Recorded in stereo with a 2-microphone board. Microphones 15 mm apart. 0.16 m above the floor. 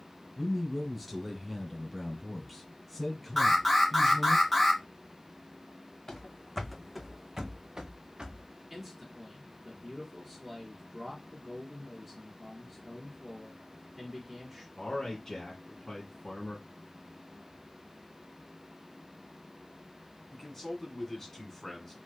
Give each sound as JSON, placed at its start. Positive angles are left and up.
{"t": 0.4, "sound": "a man speaking", "side_deg": 5, "distance_m": 1.2}
{"t": 3.4, "sound": "an alarm", "side_deg": 10, "distance_m": 1.1}
{"t": 6.1, "sound": "running footsteps", "side_deg": 45, "distance_m": 0.6}
{"t": 8.7, "sound": "a man speaking", "side_deg": -10, "distance_m": 2.0}
{"t": 14.8, "sound": "a man speaking", "side_deg": 30, "distance_m": 1.4}
{"t": 20.3, "sound": "a man speaking", "side_deg": 25, "distance_m": 1.4}